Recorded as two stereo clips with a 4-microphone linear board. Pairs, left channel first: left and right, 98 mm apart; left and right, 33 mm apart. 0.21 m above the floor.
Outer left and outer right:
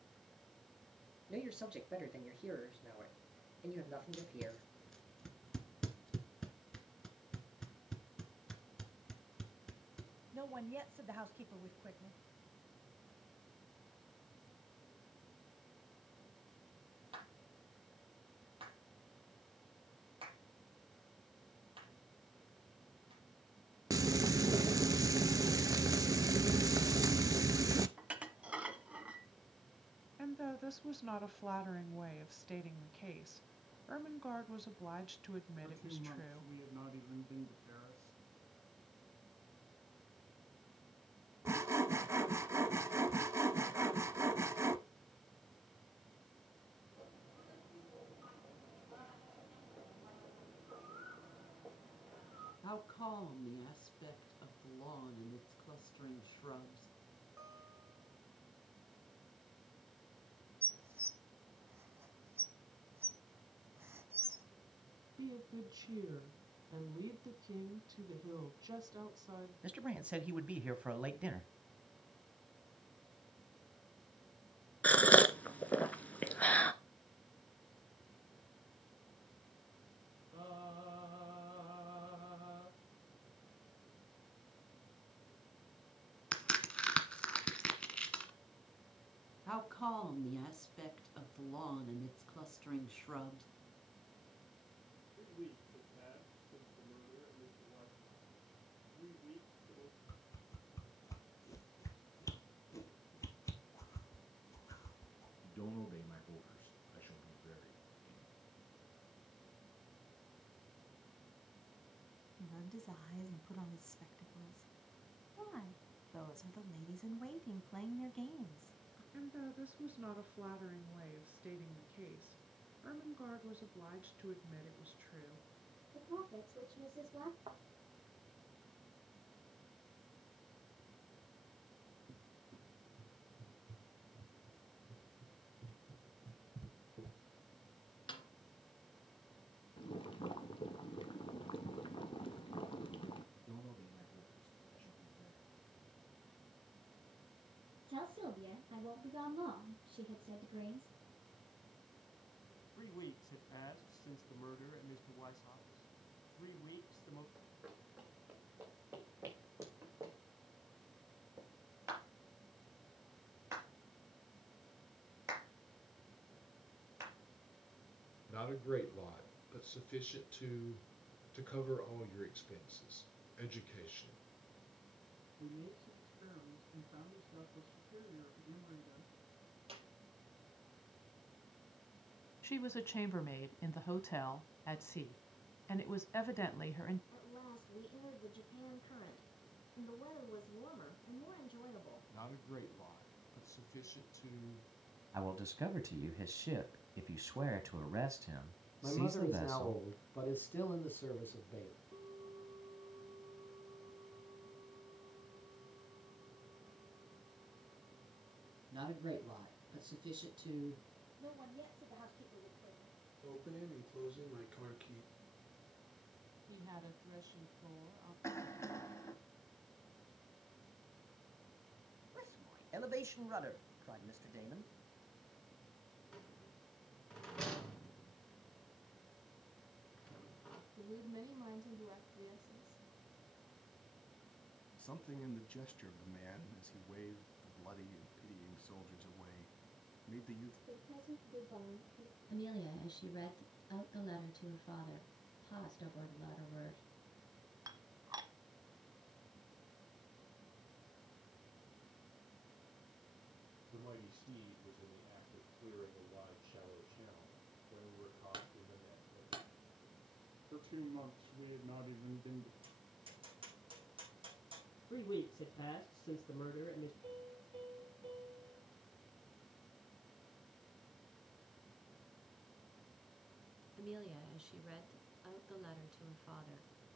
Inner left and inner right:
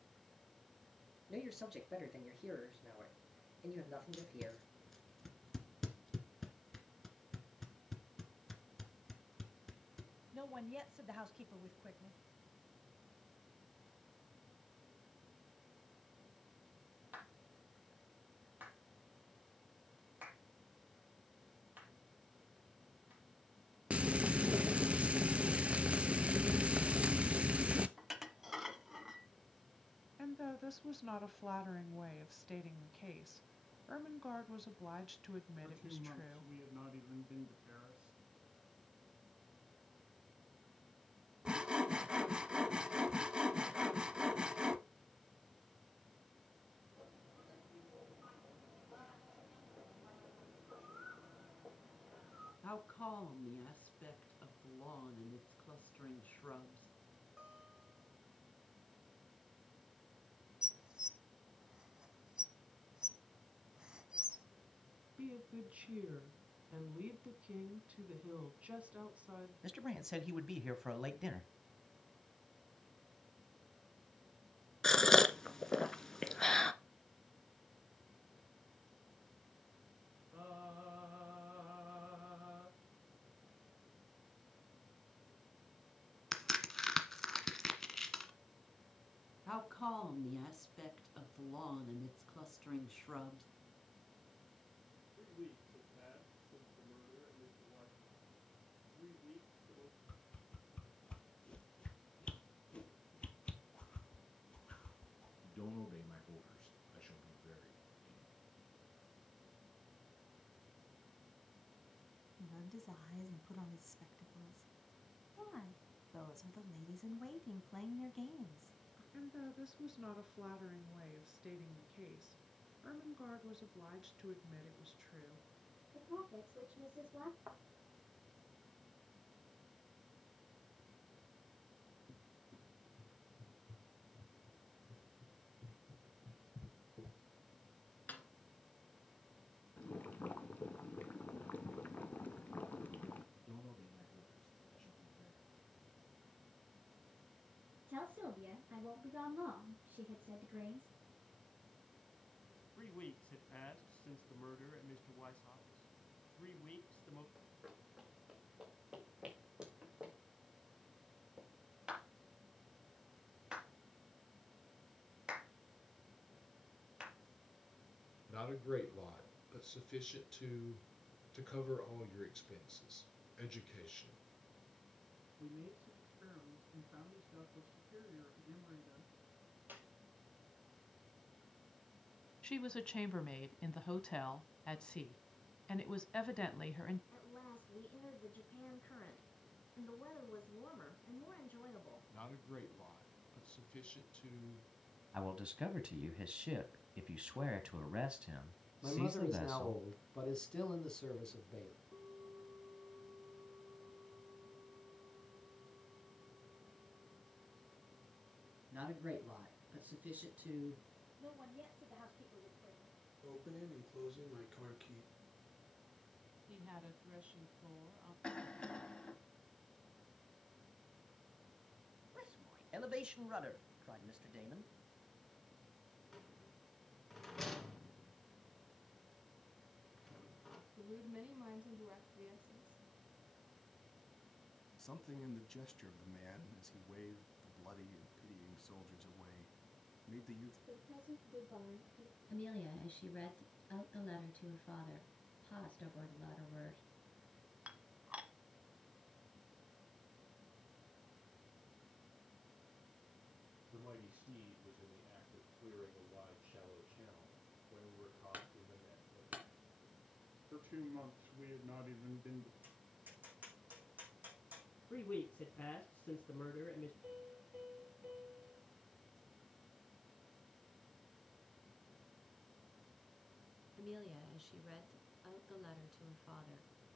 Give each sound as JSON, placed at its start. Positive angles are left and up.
{"t": 1.3, "sound": "a man speaking", "side_deg": -10, "distance_m": 3.5}
{"t": 4.1, "sound": "tape being pulled", "side_deg": 5, "distance_m": 1.9}
{"t": 10.3, "sound": "a woman speaking", "side_deg": -20, "distance_m": 1.0}
{"t": 17.1, "sound": "a clap", "side_deg": -65, "distance_m": 5.5}
{"t": 23.9, "sound": "frying", "side_deg": -40, "distance_m": 0.7}
{"t": 28.0, "sound": "dishes clattering", "side_deg": -15, "distance_m": 1.3}
{"t": 30.2, "sound": "a woman speaking", "side_deg": 0, "distance_m": 1.2}
{"t": 35.6, "sound": "a man speaking", "side_deg": -30, "distance_m": 1.9}
{"t": 41.5, "sound": "sawing", "side_deg": -30, "distance_m": 0.7}
{"t": 47.0, "sound": "a bird", "side_deg": -10, "distance_m": 3.5}
{"t": 52.6, "sound": "a woman speaking", "side_deg": 50, "distance_m": 2.5}
{"t": 57.4, "sound": "a guitar", "side_deg": -30, "distance_m": 2.0}
{"t": 60.6, "sound": "dishes clattering", "side_deg": -25, "distance_m": 0.9}
{"t": 65.2, "sound": "a woman speaking", "side_deg": -40, "distance_m": 1.7}
{"t": 69.6, "sound": "a man speaking", "side_deg": -15, "distance_m": 1.1}
{"t": 74.8, "sound": "a gasp", "side_deg": 15, "distance_m": 0.8}
{"t": 80.3, "sound": "singing", "side_deg": -60, "distance_m": 3.5}
{"t": 86.3, "sound": "a crack", "side_deg": 10, "distance_m": 1.4}
{"t": 89.5, "sound": "a woman speaking", "side_deg": 5, "distance_m": 2.5}
{"t": 95.2, "sound": "a man speaking", "side_deg": -5, "distance_m": 3.5}
{"t": 100.1, "sound": "a whoosh", "side_deg": 35, "distance_m": 1.2}
{"t": 105.4, "sound": "a man speaking", "side_deg": 20, "distance_m": 3.0}
{"t": 112.4, "sound": "a woman speaking", "side_deg": 5, "distance_m": 1.5}
{"t": 119.1, "sound": "a woman speaking", "side_deg": -15, "distance_m": 2.5}
{"t": 125.9, "sound": "a woman speaking", "side_deg": -30, "distance_m": 4.0}
{"t": 127.5, "sound": "a thud", "side_deg": -55, "distance_m": 2.5}
{"t": 132.1, "sound": "a cupboard door", "side_deg": -75, "distance_m": 3.0}
{"t": 138.1, "sound": "a snare drum", "side_deg": 55, "distance_m": 1.7}
{"t": 139.8, "sound": "boiling", "side_deg": 65, "distance_m": 0.7}
{"t": 143.3, "sound": "a man speaking", "side_deg": 5, "distance_m": 2.5}
{"t": 147.9, "sound": "a woman speaking", "side_deg": -70, "distance_m": 3.0}
{"t": 152.8, "sound": "a man speaking", "side_deg": 40, "distance_m": 1.6}
{"t": 157.3, "sound": "running footsteps", "side_deg": -10, "distance_m": 3.5}
{"t": 161.9, "sound": "a clap", "side_deg": -30, "distance_m": 5.0}
{"t": 168.3, "sound": "a man speaking", "side_deg": 15, "distance_m": 3.0}
{"t": 175.4, "sound": "a man speaking", "side_deg": -55, "distance_m": 2.5}
{"t": 179.7, "sound": "a squeak", "side_deg": -80, "distance_m": 4.0}
{"t": 182.4, "sound": "a woman speaking", "side_deg": 25, "distance_m": 1.2}
{"t": 187.1, "sound": "a woman speaking", "side_deg": 55, "distance_m": 2.5}
{"t": 192.1, "sound": "a man speaking", "side_deg": 35, "distance_m": 1.6}
{"t": 195.1, "sound": "a man speaking", "side_deg": -30, "distance_m": 1.1}
{"t": 198.8, "sound": "a man speaking", "side_deg": 20, "distance_m": 2.0}
{"t": 201.9, "sound": "a bell", "side_deg": -40, "distance_m": 1.8}
{"t": 208.7, "sound": "a man speaking", "side_deg": -55, "distance_m": 4.0}
{"t": 211.2, "sound": "a woman speaking", "side_deg": -40, "distance_m": 6.0}
{"t": 213.2, "sound": "keys jangling", "side_deg": -10, "distance_m": 2.0}
{"t": 216.5, "sound": "a woman speaking", "side_deg": -40, "distance_m": 1.7}
{"t": 218.2, "sound": "a cough", "side_deg": 30, "distance_m": 1.4}
{"t": 222.2, "sound": "a man speaking", "side_deg": -30, "distance_m": 1.2}
{"t": 226.1, "sound": "a rattle", "side_deg": 10, "distance_m": 2.5}
{"t": 230.8, "sound": "a woman speaking", "side_deg": -40, "distance_m": 1.6}
{"t": 234.8, "sound": "a man speaking", "side_deg": 10, "distance_m": 1.2}
{"t": 240.7, "sound": "a woman speaking", "side_deg": -55, "distance_m": 4.5}
{"t": 242.3, "sound": "a woman speaking", "side_deg": 45, "distance_m": 2.5}
{"t": 247.7, "sound": "dishes clattering", "side_deg": -40, "distance_m": 0.9}
{"t": 253.7, "sound": "a man speaking", "side_deg": -45, "distance_m": 5.0}
{"t": 258.3, "sound": "a clunk", "side_deg": -60, "distance_m": 2.5}
{"t": 260.5, "sound": "a man speaking", "side_deg": -65, "distance_m": 4.0}
{"t": 262.6, "sound": "tapping", "side_deg": -65, "distance_m": 5.5}
{"t": 264.9, "sound": "a man speaking", "side_deg": 50, "distance_m": 2.0}
{"t": 267.0, "sound": "a piano", "side_deg": -55, "distance_m": 6.0}
{"t": 273.8, "sound": "a woman speaking", "side_deg": -5, "distance_m": 2.0}